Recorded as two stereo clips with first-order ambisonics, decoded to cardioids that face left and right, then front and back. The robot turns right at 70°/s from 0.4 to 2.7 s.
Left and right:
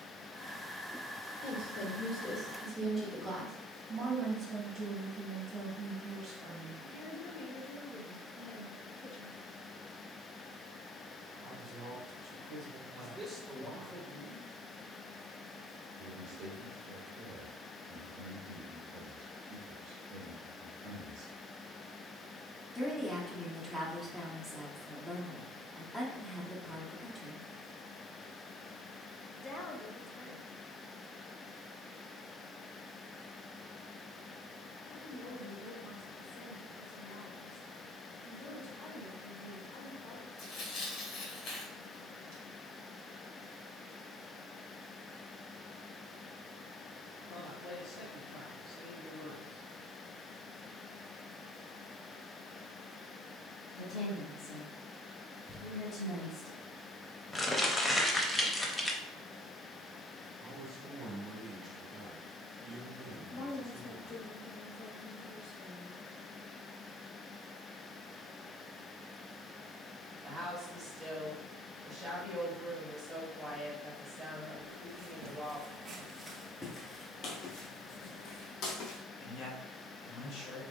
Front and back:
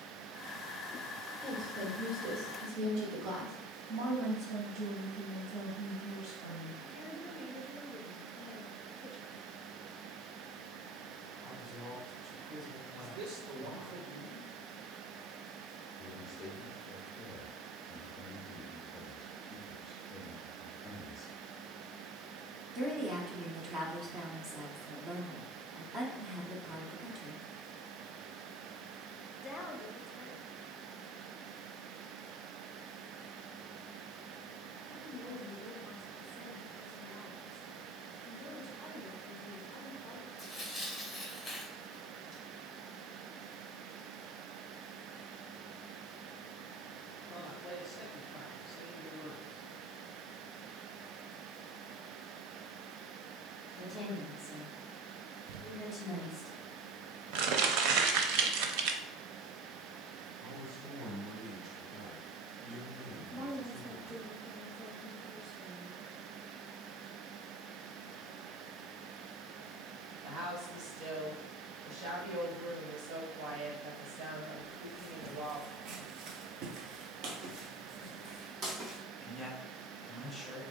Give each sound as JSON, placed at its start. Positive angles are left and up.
{"t": 1.4, "sound": "a woman speaking", "azimuth_deg": 95, "distance_m": 1.7}
{"t": 3.9, "sound": "a woman speaking", "azimuth_deg": -150, "distance_m": 2.0}
{"t": 6.8, "sound": "a woman speaking", "azimuth_deg": 70, "distance_m": 0.8}
{"t": 11.4, "sound": "a woman speaking", "azimuth_deg": -70, "distance_m": 1.4}
{"t": 12.9, "sound": "a man speaking", "azimuth_deg": -175, "distance_m": 1.2}
{"t": 16.0, "sound": "a man speaking", "azimuth_deg": -70, "distance_m": 0.8}
{"t": 22.8, "sound": "a woman speaking", "azimuth_deg": 175, "distance_m": 0.9}
{"t": 29.3, "sound": "a woman speaking", "azimuth_deg": 45, "distance_m": 0.7}
{"t": 34.9, "sound": "a woman speaking", "azimuth_deg": 100, "distance_m": 1.6}
{"t": 40.4, "sound": "tearing paper", "azimuth_deg": 85, "distance_m": 1.3}
{"t": 47.3, "sound": "a man speaking", "azimuth_deg": 55, "distance_m": 1.2}
{"t": 53.8, "sound": "a woman speaking", "azimuth_deg": 55, "distance_m": 1.0}
{"t": 55.5, "sound": "crumpling", "azimuth_deg": 170, "distance_m": 0.5}
{"t": 60.4, "sound": "a man speaking", "azimuth_deg": -135, "distance_m": 1.6}
{"t": 63.3, "sound": "a woman speaking", "azimuth_deg": 110, "distance_m": 2.0}
{"t": 70.2, "sound": "a woman speaking", "azimuth_deg": -170, "distance_m": 1.8}
{"t": 74.6, "sound": "footsteps", "azimuth_deg": -110, "distance_m": 1.2}
{"t": 79.2, "sound": "a man speaking", "azimuth_deg": 95, "distance_m": 1.7}